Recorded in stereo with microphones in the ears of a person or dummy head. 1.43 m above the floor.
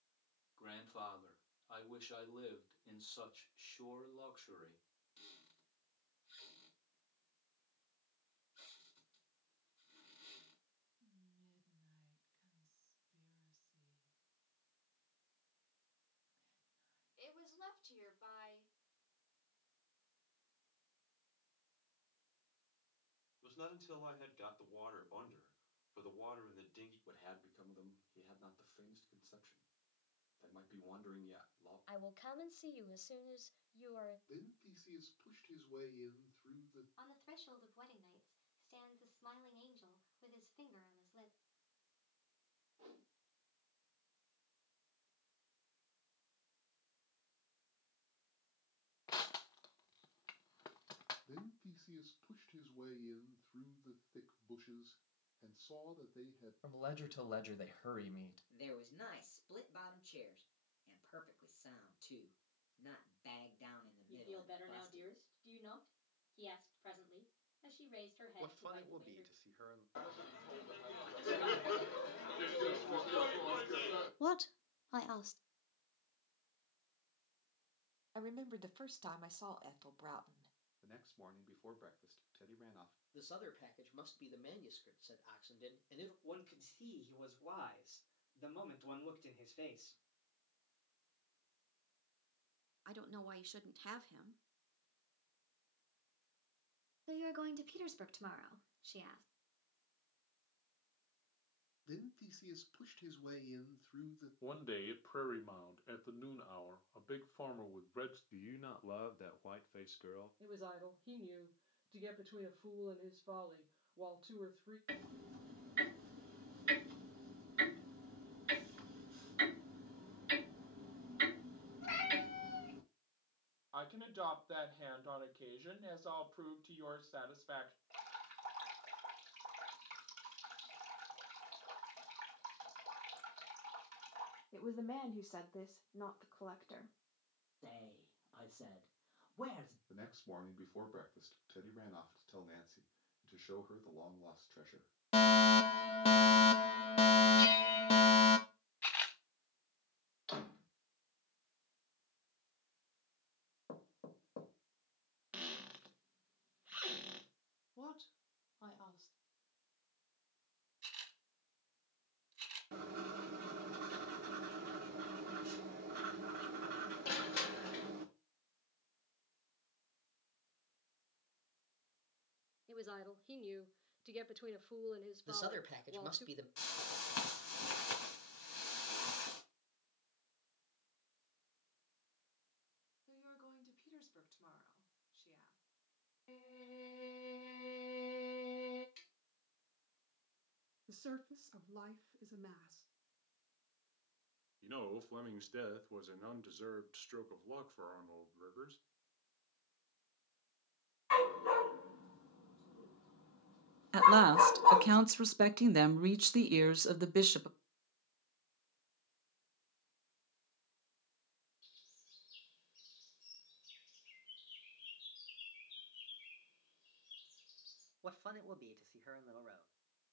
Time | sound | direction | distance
0.6 | a man speaking | 25° left (ahead or behind) | 3 m
5.2 | a squeak | 30° left (ahead or behind) | 4 m
11.0 | whispering | 50° right (ahead or behind) | 1.7 m
17.2 | a woman speaking | 55° left (ahead or behind) | 3.5 m
23.4 | a man speaking | 50° left (ahead or behind) | 4 m
27.1 | a man speaking | 45° left (ahead or behind) | 3.5 m
31.9 | a woman speaking | 65° left (ahead or behind) | 0.8 m
34.3 | a man speaking | 40° left (ahead or behind) | 4 m
37.0 | a woman speaking | 25° left (ahead or behind) | 3.5 m
42.8 | a whoosh | 30° right (ahead or behind) | 1.1 m
49.1 | crushing | 20° left (ahead or behind) | 0.6 m
51.3 | a man speaking | 10° left (ahead or behind) | 1.1 m
56.6 | a man speaking | 70° left (ahead or behind) | 1.1 m
58.5 | a man speaking | 75° left (ahead or behind) | 3.5 m
64.1 | a woman speaking | 40° left (ahead or behind) | 4 m
68.4 | a man speaking | 60° right (ahead or behind) | 0.7 m
70.0 | laughter | 65° left (ahead or behind) | 1.1 m
74.2 | a woman speaking | 75° left (ahead or behind) | 0.6 m
78.2 | a woman speaking | 25° right (ahead or behind) | 0.8 m
80.8 | a man speaking | 5° left (ahead or behind) | 1.4 m
83.1 | a man speaking | 35° left (ahead or behind) | 1.2 m
86.2 | a man speaking | 40° left (ahead or behind) | 3.5 m
92.8 | a woman speaking | 65° right (ahead or behind) | 0.5 m
97.1 | a woman speaking | 55° right (ahead or behind) | 1.0 m
101.9 | a man speaking | 80° left | 2.5 m
104.4 | a man speaking | 15° left (ahead or behind) | 1.1 m
108.3 | a man speaking | 40° left (ahead or behind) | 0.6 m
110.4 | a woman speaking | 30° right (ahead or behind) | 1.2 m
114.9 | ticking | 50° right (ahead or behind) | 2 m
121.8 | a cat meowing | 65° left (ahead or behind) | 4.5 m
123.7 | a woman speaking | 25° right (ahead or behind) | 1.5 m
127.9 | dripping | 35° right (ahead or behind) | 1.6 m
134.5 | a woman speaking | 15° left (ahead or behind) | 1.0 m
137.6 | a man speaking | 5° left (ahead or behind) | 2 m
139.9 | a man speaking | 20° left (ahead or behind) | 1.6 m
145.1 | a fire alarm | 25° left (ahead or behind) | 0.8 m
147.4 | a bell | 20° left (ahead or behind) | 0.6 m
148.8 | a camera shutter | 10° left (ahead or behind) | 0.5 m
150.3 | a door slam | 5° left (ahead or behind) | 2 m
153.7 | knocking | 40° left (ahead or behind) | 1.4 m
155.3 | a squeak | 10° right (ahead or behind) | 0.9 m
157.8 | a woman speaking | 25° left (ahead or behind) | 1.8 m
160.8 | a camera shutter | 70° right (ahead or behind) | 1.1 m
162.7 | writing | 50° right (ahead or behind) | 1.0 m
167.1 | crushing | 35° left (ahead or behind) | 1.0 m
172.7 | a woman speaking | 5° right (ahead or behind) | 0.6 m
175.3 | a man speaking | 40° right (ahead or behind) | 1.0 m
176.6 | a whoosh | 60° left (ahead or behind) | 3 m
183.1 | a woman speaking | 50° left (ahead or behind) | 2.5 m
186.3 | a violin | 35° left (ahead or behind) | 0.8 m
189.0 | tapping | 35° left (ahead or behind) | 1.7 m
190.9 | a woman speaking | 60° right (ahead or behind) | 0.7 m
194.6 | a man speaking | 65° right (ahead or behind) | 0.8 m
201.1 | a dog barking | 65° left (ahead or behind) | 4 m
203.9 | a woman speaking | 50° right (ahead or behind) | 0.5 m
211.6 | a bird | 50° left (ahead or behind) | 1.4 m
218.0 | a man speaking | 50° right (ahead or behind) | 0.8 m